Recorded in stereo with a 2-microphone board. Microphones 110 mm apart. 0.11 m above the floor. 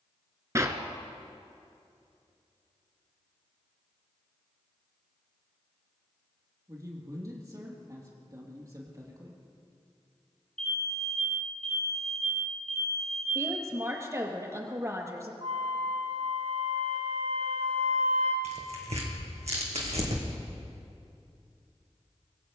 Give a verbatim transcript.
Were you wounded, sir? Asked W sympathetically. Felix marched over to Uncle Roger's.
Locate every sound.
0.6 s a clap: 25° right (ahead or behind), 1.1 m
6.7 s a man speaking: 30° right (ahead or behind), 3 m
10.6 s a fire alarm: 5° left (ahead or behind), 6.5 m
13.3 s a woman speaking: 30° right (ahead or behind), 3 m
15.4 s a flute: 55° right (ahead or behind), 2.5 m
18.4 s tearing paper: 70° right (ahead or behind), 3 m